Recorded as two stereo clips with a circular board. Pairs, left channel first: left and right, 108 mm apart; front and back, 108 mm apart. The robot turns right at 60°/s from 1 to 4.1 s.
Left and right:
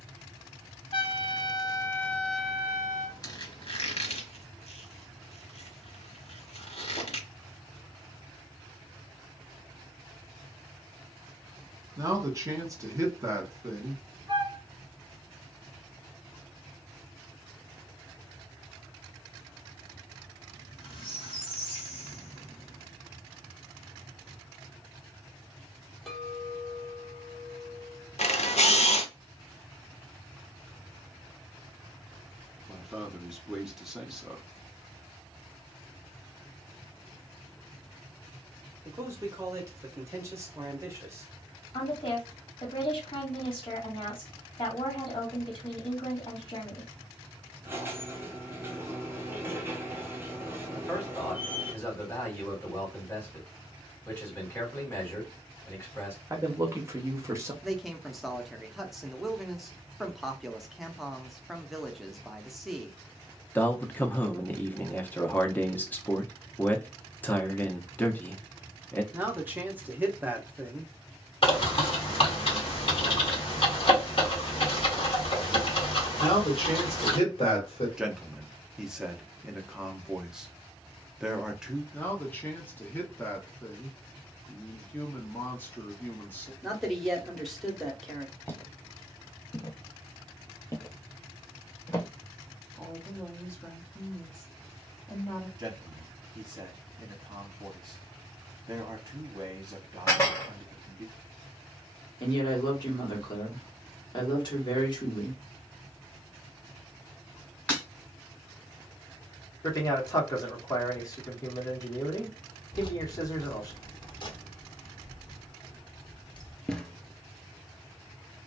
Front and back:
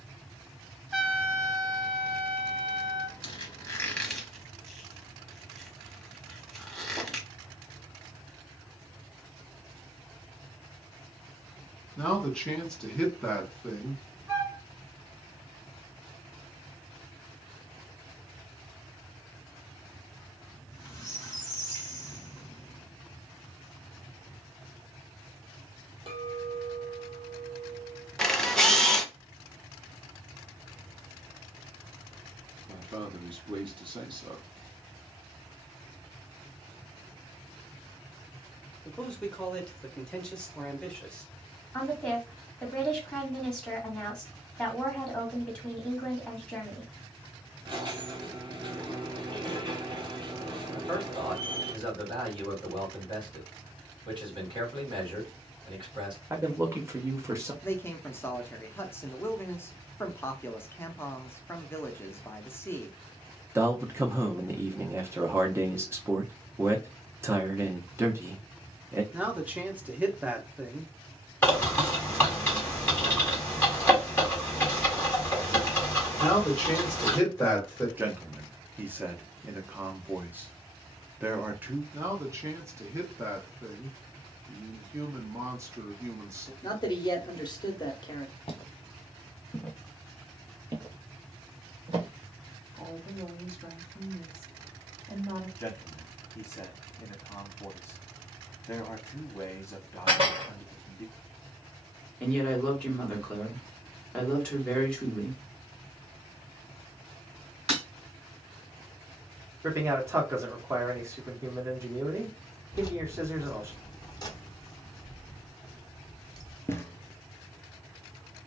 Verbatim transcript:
Now the chance to hit that thing. My father is pleased to say so. Suppose we call it the contentious or ambitious. On the fifth, the British Prime Minister announced that war had opened between England and Germany. The first thought is of the value of the wealth invested, which has been carefully measured and expressed. I've been looking for you for some. They came from solitary huts in the wilderness, from populous kampongs, from villages by the sea. Dal would come home in the evening after a hard day's sport, wet, tired, and dirty. And now the chance to hit that thing. Now the chance to hit that thing. Gentlemen, he said in a calm voice, there are two. Now the chance to hit that thing, the inhuman monster of human soul. Not that he yet understood that character. All the lawyers ran from this, and not a. Gentlemen, he said in a calm voice, there are two ways of dying under the condition. And yet I loved your mother, Clara. I loved her very truly. Ripping out a tuck doesn't require any superhuman ingenuity. Give me your scissors and I'll...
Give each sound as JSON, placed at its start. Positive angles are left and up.
{"t": 0.9, "sound": "a trumpet", "azimuth_deg": 95, "distance_m": 0.6}
{"t": 3.2, "sound": "a squeak", "azimuth_deg": 35, "distance_m": 0.9}
{"t": 12.0, "sound": "a man speaking", "azimuth_deg": -75, "distance_m": 1.1}
{"t": 14.3, "sound": "a flute", "azimuth_deg": -120, "distance_m": 1.3}
{"t": 20.5, "sound": "a squeak", "azimuth_deg": 60, "distance_m": 1.2}
{"t": 26.1, "sound": "a clink", "azimuth_deg": 180, "distance_m": 0.9}
{"t": 28.2, "sound": "a camera shutter", "azimuth_deg": 85, "distance_m": 0.5}
{"t": 32.7, "sound": "a man speaking", "azimuth_deg": -175, "distance_m": 0.8}
{"t": 38.9, "sound": "a man speaking", "azimuth_deg": -75, "distance_m": 0.7}
{"t": 41.7, "sound": "a woman speaking", "azimuth_deg": 80, "distance_m": 1.7}
{"t": 47.6, "sound": "a squeak", "azimuth_deg": -155, "distance_m": 0.8}
{"t": 50.7, "sound": "a man speaking", "azimuth_deg": 155, "distance_m": 1.8}
{"t": 56.3, "sound": "a man speaking", "azimuth_deg": -135, "distance_m": 1.0}
{"t": 57.6, "sound": "a man speaking", "azimuth_deg": -5, "distance_m": 0.6}
{"t": 63.5, "sound": "a man speaking", "azimuth_deg": 145, "distance_m": 0.7}
{"t": 69.1, "sound": "a man speaking", "azimuth_deg": -130, "distance_m": 0.7}
{"t": 71.4, "sound": "a bird", "azimuth_deg": 70, "distance_m": 1.3}
{"t": 76.2, "sound": "a man speaking", "azimuth_deg": 75, "distance_m": 1.4}
{"t": 78.0, "sound": "a man speaking", "azimuth_deg": -160, "distance_m": 0.6}
{"t": 81.9, "sound": "a man speaking", "azimuth_deg": 150, "distance_m": 1.0}
{"t": 86.6, "sound": "a man speaking", "azimuth_deg": 0, "distance_m": 1.0}
{"t": 88.5, "sound": "footsteps", "azimuth_deg": 20, "distance_m": 1.0}
{"t": 92.8, "sound": "a woman speaking", "azimuth_deg": 115, "distance_m": 1.2}
{"t": 95.6, "sound": "a man speaking", "azimuth_deg": -50, "distance_m": 0.9}
{"t": 100.1, "sound": "dishes clattering", "azimuth_deg": 155, "distance_m": 1.4}
{"t": 102.2, "sound": "a woman speaking", "azimuth_deg": 80, "distance_m": 1.3}
{"t": 107.7, "sound": "breaking glass", "azimuth_deg": 165, "distance_m": 1.4}
{"t": 109.6, "sound": "a man speaking", "azimuth_deg": 130, "distance_m": 1.1}
{"t": 112.7, "sound": "keys jangling", "azimuth_deg": 55, "distance_m": 0.8}
{"t": 116.7, "sound": "a thud", "azimuth_deg": 20, "distance_m": 0.5}